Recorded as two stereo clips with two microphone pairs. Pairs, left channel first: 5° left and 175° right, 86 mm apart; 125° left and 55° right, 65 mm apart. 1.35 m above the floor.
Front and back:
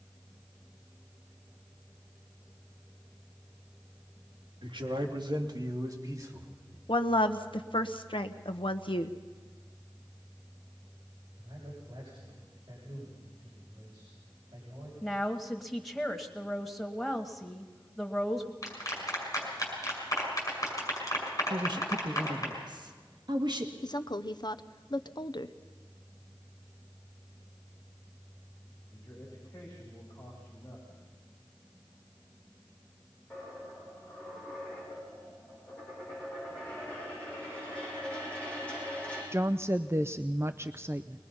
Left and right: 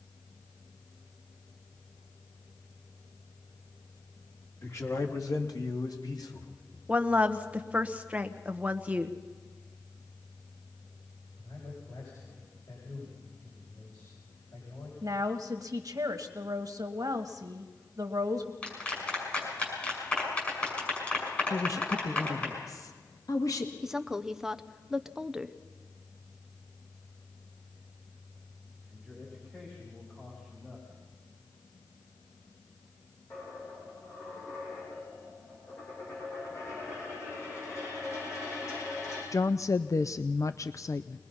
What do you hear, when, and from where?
4.6 s a man speaking: 170° left, 2 m; by 6.8 s 125° left, 3 m
6.9 s a woman speaking: 15° left, 1.1 m
11.4 s a man speaking: 145° left, 6.5 m
15.0 s a woman speaking: 75° right, 1.3 m
18.6 s a clap: 55° left, 6.5 m
21.5 s a woman speaking: 155° left, 1.4 m
23.8 s a woman speaking: 25° left, 0.7 m
28.9 s a man speaking: 50° left, 4.5 m
33.3 s a dropped coin: 80° left, 9 m
39.3 s a woman speaking: 135° left, 0.5 m